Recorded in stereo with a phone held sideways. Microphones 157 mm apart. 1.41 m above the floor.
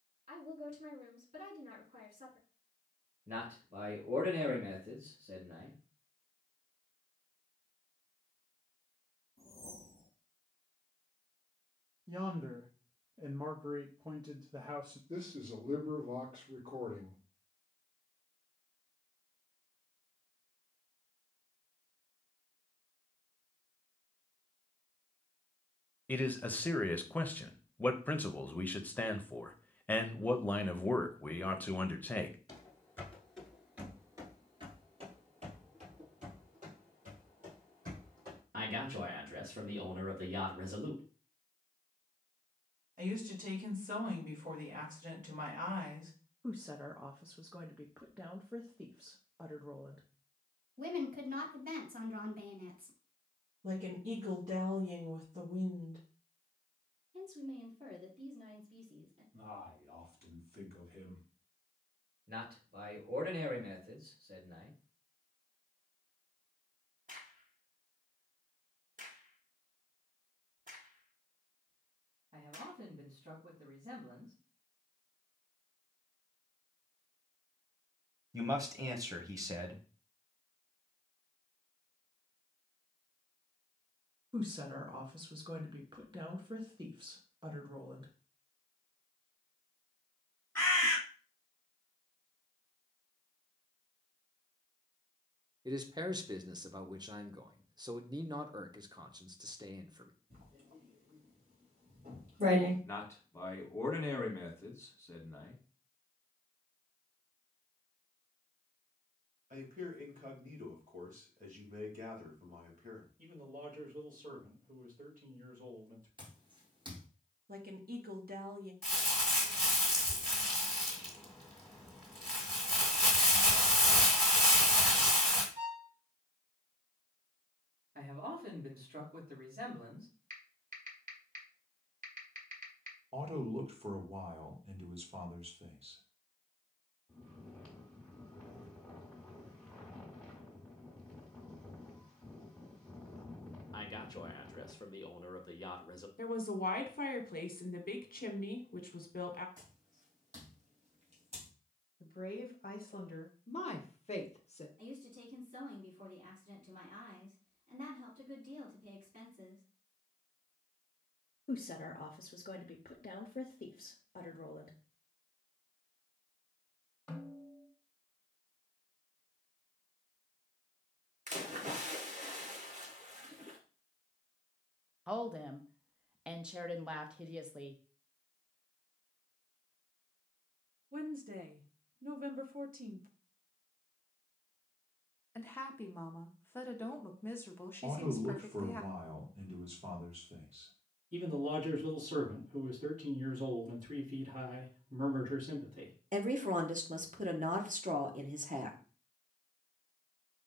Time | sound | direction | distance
0.3 | a woman speaking | 50° right (ahead or behind) | 3 m
3.3 | a man speaking | 55° right (ahead or behind) | 1.5 m
9.4 | a whoosh | 85° right | 2 m
12.1 | a man speaking | 25° right (ahead or behind) | 0.6 m
15.1 | a man speaking | 55° right (ahead or behind) | 3 m
26.1 | a man speaking | 10° left (ahead or behind) | 0.6 m
32.5 | running footsteps | 25° left (ahead or behind) | 1.5 m
38.5 | a man speaking | 75° right (ahead or behind) | 1.2 m
43.0 | a woman speaking | 60° right (ahead or behind) | 2 m
46.4 | a woman speaking | 10° right (ahead or behind) | 0.6 m
50.8 | a woman speaking | 70° right (ahead or behind) | 1.4 m
53.6 | a woman speaking | 50° right (ahead or behind) | 2.5 m
57.1 | a woman speaking | 50° right (ahead or behind) | 3 m
59.3 | a man speaking | 85° right | 2.5 m
62.3 | a man speaking | 85° right | 1.6 m
67.1 | a crack | 60° right (ahead or behind) | 1.2 m
72.3 | a man speaking | 50° right (ahead or behind) | 2.0 m
78.3 | a man speaking | 20° right (ahead or behind) | 0.9 m
84.3 | a woman speaking | 30° right (ahead or behind) | 1.4 m
90.5 | a bird | 15° left (ahead or behind) | 1.3 m
95.7 | a man speaking | 25° right (ahead or behind) | 0.6 m
100.3 | writing | 75° right (ahead or behind) | 2.5 m
102.8 | a man speaking | 15° left (ahead or behind) | 1.2 m
109.5 | a man speaking | 55° right (ahead or behind) | 1.9 m
113.2 | a man speaking | 60° right (ahead or behind) | 1.7 m
116.2 | footsteps | 30° right (ahead or behind) | 1.5 m
117.5 | a woman speaking | 75° right (ahead or behind) | 1.0 m
118.8 | crumpling | 5° left (ahead or behind) | 1.7 m
125.5 | a violin | 55° right (ahead or behind) | 1.8 m
128.0 | a man speaking | 75° right (ahead or behind) | 1.7 m
130.3 | typing on a keyboard | 60° right (ahead or behind) | 1.0 m
133.1 | a man speaking | 40° right (ahead or behind) | 0.9 m
137.1 | snoring | 5° left (ahead or behind) | 1.4 m
143.7 | a man speaking | 25° left (ahead or behind) | 0.8 m
146.2 | a woman speaking | 70° left (ahead or behind) | 0.9 m
149.6 | footsteps | 55° right (ahead or behind) | 3.5 m
152.0 | a woman speaking | 70° left (ahead or behind) | 1.0 m
153.5 | a woman speaking | 45° left (ahead or behind) | 0.7 m
154.8 | a woman speaking | 55° right (ahead or behind) | 3 m
161.5 | a woman speaking | 65° left (ahead or behind) | 0.6 m
167.1 | a snare drum | 5° left (ahead or behind) | 1.2 m
171.3 | a splash | 50° right (ahead or behind) | 1.0 m
175.1 | a woman speaking | 5° right (ahead or behind) | 0.6 m
180.9 | a woman speaking | 65° right (ahead or behind) | 0.8 m
185.3 | a woman speaking | 15° left (ahead or behind) | 0.7 m
187.8 | a man speaking | 45° right (ahead or behind) | 0.9 m
191.1 | a man speaking | 55° right (ahead or behind) | 3 m
196.1 | a woman speaking | 55° right (ahead or behind) | 0.8 m